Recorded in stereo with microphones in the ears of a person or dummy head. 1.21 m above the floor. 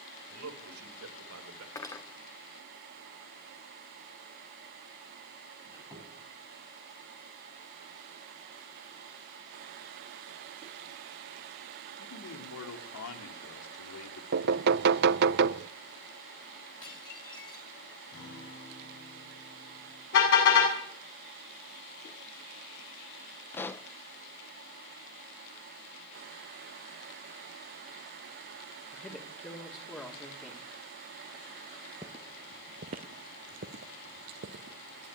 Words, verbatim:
Look what you kept behind the back. What do you mean Wordle Tanya does to read the book? Hit it, killing a squirrel on this game.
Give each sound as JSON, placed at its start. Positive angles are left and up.
{"t": 0.3, "sound": "a man speaking", "side_deg": -85, "distance_m": 4.5}
{"t": 1.8, "sound": "cutlery clinking", "side_deg": 20, "distance_m": 1.5}
{"t": 5.7, "sound": "a squeak", "side_deg": -20, "distance_m": 5.0}
{"t": 12.0, "sound": "a man speaking", "side_deg": 85, "distance_m": 3.0}
{"t": 14.3, "sound": "knocking", "side_deg": -55, "distance_m": 0.6}
{"t": 16.8, "sound": "dishes clattering", "side_deg": 20, "distance_m": 3.5}
{"t": 18.1, "sound": "a guitar", "side_deg": 70, "distance_m": 9.5}
{"t": 20.1, "sound": "a car horn", "side_deg": 65, "distance_m": 6.5}
{"t": 23.5, "sound": "a pop", "side_deg": 15, "distance_m": 0.5}
{"t": 28.9, "sound": "a man speaking", "side_deg": 10, "distance_m": 2.5}
{"t": 32.0, "sound": "footsteps", "side_deg": -15, "distance_m": 1.2}